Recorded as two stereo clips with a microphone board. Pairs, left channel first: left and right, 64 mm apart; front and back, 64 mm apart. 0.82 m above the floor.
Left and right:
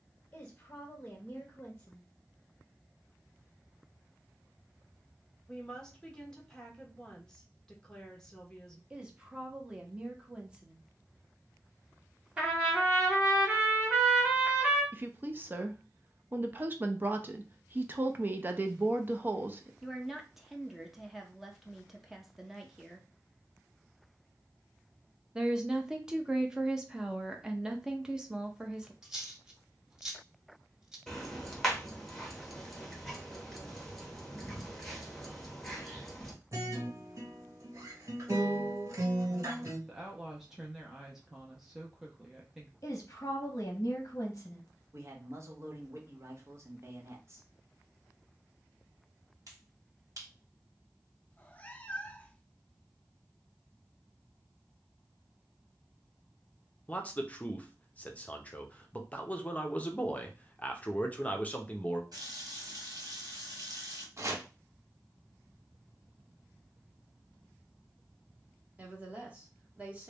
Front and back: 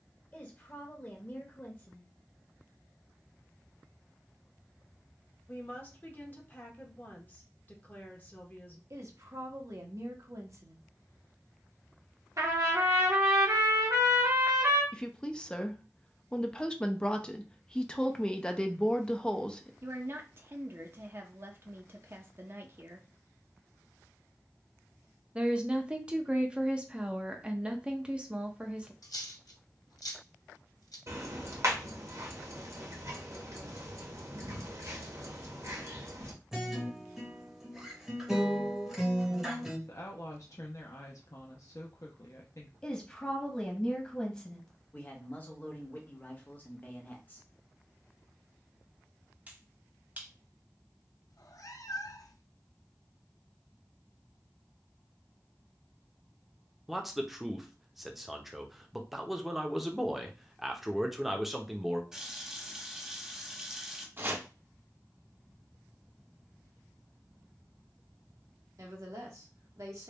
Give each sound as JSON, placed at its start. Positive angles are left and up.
{"t": 0.3, "sound": "a woman speaking", "azimuth_deg": 35, "distance_m": 1.1}
{"t": 5.5, "sound": "a woman speaking", "azimuth_deg": 20, "distance_m": 1.0}
{"t": 8.9, "sound": "a woman speaking", "azimuth_deg": -165, "distance_m": 1.0}
{"t": 12.4, "sound": "a trumpet", "azimuth_deg": -160, "distance_m": 1.5}
{"t": 14.9, "sound": "a woman speaking", "azimuth_deg": -60, "distance_m": 0.6}
{"t": 19.8, "sound": "a woman speaking", "azimuth_deg": -175, "distance_m": 0.7}
{"t": 25.4, "sound": "a woman speaking", "azimuth_deg": -145, "distance_m": 0.7}
{"t": 29.0, "sound": "a dropped coin", "azimuth_deg": -10, "distance_m": 0.9}
{"t": 31.1, "sound": "ticking", "azimuth_deg": 175, "distance_m": 1.2}
{"t": 36.5, "sound": "a guitar", "azimuth_deg": -100, "distance_m": 1.4}
{"t": 39.9, "sound": "a woman speaking", "azimuth_deg": -10, "distance_m": 0.6}
{"t": 42.8, "sound": "a woman speaking", "azimuth_deg": 65, "distance_m": 0.9}
{"t": 44.9, "sound": "a man speaking", "azimuth_deg": -55, "distance_m": 1.2}
{"t": 49.5, "sound": "a finger snap", "azimuth_deg": -115, "distance_m": 1.4}
{"t": 51.3, "sound": "a cat meowing", "azimuth_deg": 25, "distance_m": 0.5}
{"t": 56.9, "sound": "a man speaking", "azimuth_deg": 95, "distance_m": 0.6}
{"t": 62.1, "sound": "a running tap", "azimuth_deg": -100, "distance_m": 1.3}
{"t": 64.2, "sound": "chopping", "azimuth_deg": -130, "distance_m": 0.8}
{"t": 68.8, "sound": "a woman speaking", "azimuth_deg": -155, "distance_m": 1.6}